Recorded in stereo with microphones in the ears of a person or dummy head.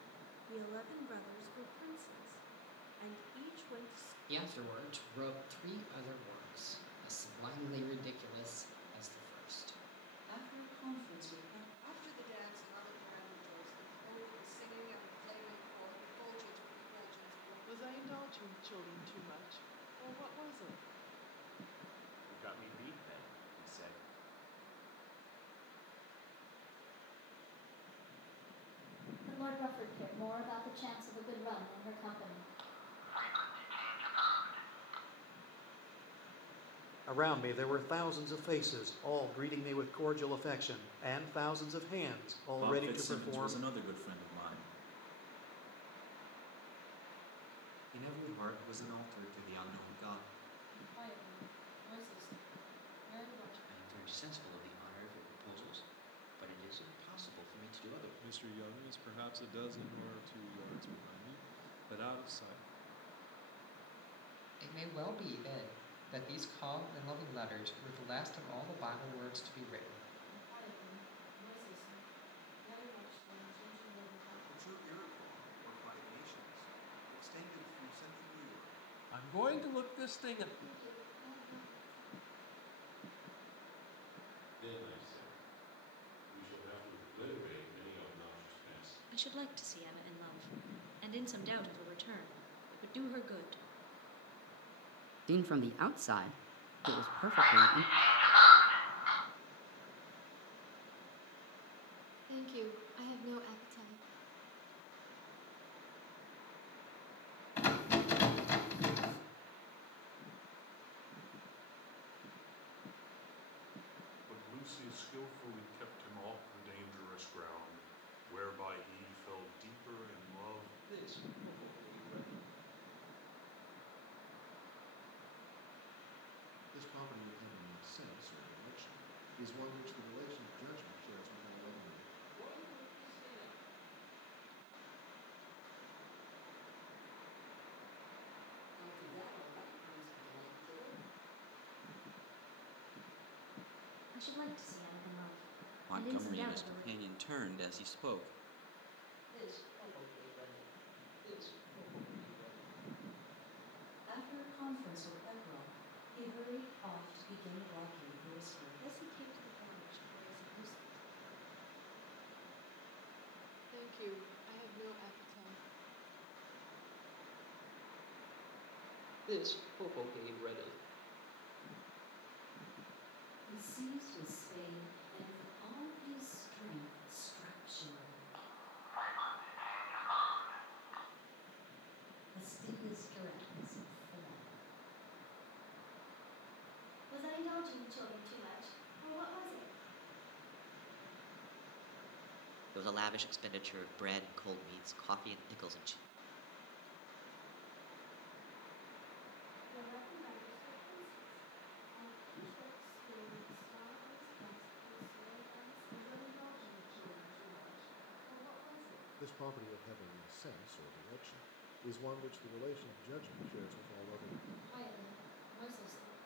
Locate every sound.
0.5 s a woman speaking: 60° right (ahead or behind), 1.1 m
4.3 s a man speaking: 65° right (ahead or behind), 1.2 m
10.3 s a woman speaking: 25° right (ahead or behind), 3.5 m
11.8 s a woman speaking: 40° right (ahead or behind), 2.5 m
17.7 s a woman speaking: 5° right (ahead or behind), 1.0 m
22.3 s a man speaking: 15° right (ahead or behind), 1.3 m
29.3 s a woman speaking: 15° left (ahead or behind), 3 m
32.6 s a man speaking: 35° right (ahead or behind), 2.5 m
37.1 s a man speaking: 15° left (ahead or behind), 0.9 m
42.6 s a man speaking: 55° right (ahead or behind), 1.4 m
47.9 s a man speaking: 80° right, 1.6 m
50.7 s a woman speaking: 10° right (ahead or behind), 3 m
53.7 s a man speaking: 45° right (ahead or behind), 2 m
58.2 s a man speaking: 40° right (ahead or behind), 0.6 m
64.6 s a man speaking: 5° right (ahead or behind), 2.0 m
70.3 s a woman speaking: centre (ahead or behind), 5.5 m
74.5 s a man speaking: 85° right, 1.7 m
79.1 s a woman speaking: 70° left (ahead or behind), 0.6 m
80.5 s a woman speaking: 25° right (ahead or behind), 4.5 m
84.6 s a man speaking: 55° right (ahead or behind), 4 m
89.1 s a woman speaking: 45° right (ahead or behind), 1.0 m
95.3 s a man speaking: 75° right (ahead or behind), 0.5 m
96.8 s a man speaking: 5° right (ahead or behind), 5.5 m
102.3 s a woman speaking: 75° right (ahead or behind), 1.3 m
107.6 s a rattle: 10° left (ahead or behind), 1.1 m
114.3 s a man speaking: 5° right (ahead or behind), 1.8 m
120.9 s a man speaking: 65° right (ahead or behind), 2.5 m
126.7 s a man speaking: 75° right (ahead or behind), 1.1 m
132.1 s a woman speaking: 5° left (ahead or behind), 7.5 m
138.8 s a woman speaking: 20° right (ahead or behind), 5 m
144.1 s a woman speaking: 70° right (ahead or behind), 1.3 m
145.9 s a man speaking: 75° right (ahead or behind), 0.7 m
149.3 s a man speaking: 5° right (ahead or behind), 7 m
151.2 s a man speaking: 20° right (ahead or behind), 4.5 m
154.1 s a woman speaking: 15° right (ahead or behind), 8 m
158.8 s a woman speaking: 50° right (ahead or behind), 2.5 m
163.7 s a woman speaking: 10° right (ahead or behind), 1.3 m
169.3 s a man speaking: 20° right (ahead or behind), 1.6 m
173.5 s a woman speaking: 5° left (ahead or behind), 6 m
178.3 s a man speaking: 10° left (ahead or behind), 2.5 m
182.3 s a woman speaking: 10° right (ahead or behind), 8 m
187.1 s a woman speaking: 35° right (ahead or behind), 6 m
192.8 s a man speaking: 60° right (ahead or behind), 0.7 m
199.7 s a woman speaking: centre (ahead or behind), 7.5 m
205.9 s a woman speaking: 20° right (ahead or behind), 5.5 m
209.2 s a man speaking: 40° left (ahead or behind), 0.6 m
214.5 s a woman speaking: 30° right (ahead or behind), 5.5 m